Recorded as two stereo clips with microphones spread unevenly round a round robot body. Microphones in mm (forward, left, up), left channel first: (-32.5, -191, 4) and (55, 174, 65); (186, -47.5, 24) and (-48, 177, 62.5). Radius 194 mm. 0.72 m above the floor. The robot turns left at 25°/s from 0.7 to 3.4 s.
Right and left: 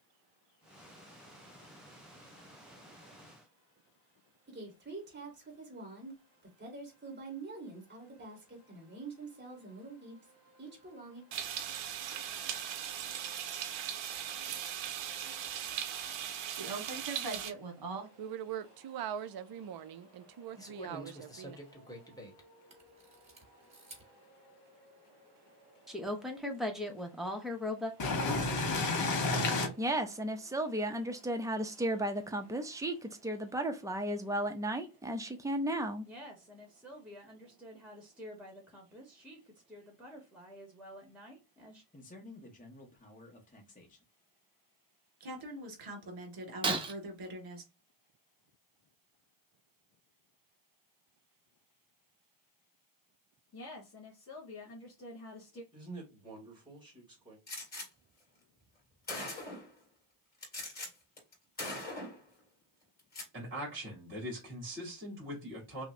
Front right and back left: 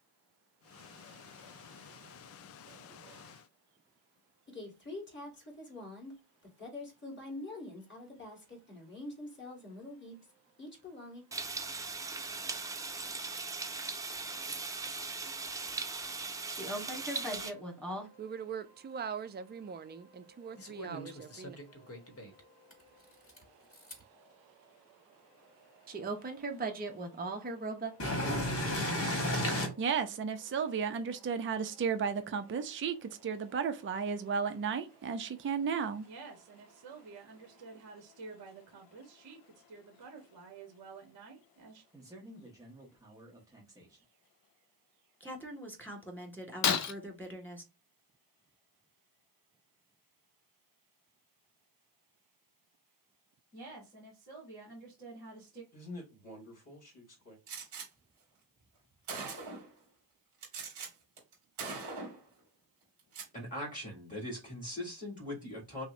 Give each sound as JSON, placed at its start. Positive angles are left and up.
{"t": 4.5, "sound": "a woman speaking", "azimuth_deg": 10, "distance_m": 2.0}
{"t": 11.3, "sound": "frying", "azimuth_deg": 55, "distance_m": 0.7}
{"t": 16.5, "sound": "a woman speaking", "azimuth_deg": 40, "distance_m": 1.5}
{"t": 18.2, "sound": "a woman speaking", "azimuth_deg": 75, "distance_m": 0.5}
{"t": 20.6, "sound": "a man speaking", "azimuth_deg": -35, "distance_m": 1.2}
{"t": 22.7, "sound": "a camera shutter", "azimuth_deg": 0, "distance_m": 3.0}
{"t": 25.9, "sound": "a woman speaking", "azimuth_deg": 180, "distance_m": 0.7}
{"t": 28.0, "sound": "boiling", "azimuth_deg": -80, "distance_m": 1.1}
{"t": 29.8, "sound": "a woman speaking", "azimuth_deg": 165, "distance_m": 0.5}
{"t": 36.0, "sound": "a woman speaking", "azimuth_deg": 170, "distance_m": 1.0}
{"t": 41.9, "sound": "a man speaking", "azimuth_deg": -140, "distance_m": 1.0}
{"t": 45.2, "sound": "a woman speaking", "azimuth_deg": 40, "distance_m": 1.8}
{"t": 46.6, "sound": "breaking glass", "azimuth_deg": 0, "distance_m": 0.6}
{"t": 53.5, "sound": "a woman speaking", "azimuth_deg": -140, "distance_m": 1.8}
{"t": 55.7, "sound": "a man speaking", "azimuth_deg": -5, "distance_m": 2.5}
{"t": 57.5, "sound": "a gunshot", "azimuth_deg": -170, "distance_m": 2.5}
{"t": 63.3, "sound": "a man speaking", "azimuth_deg": 15, "distance_m": 2.0}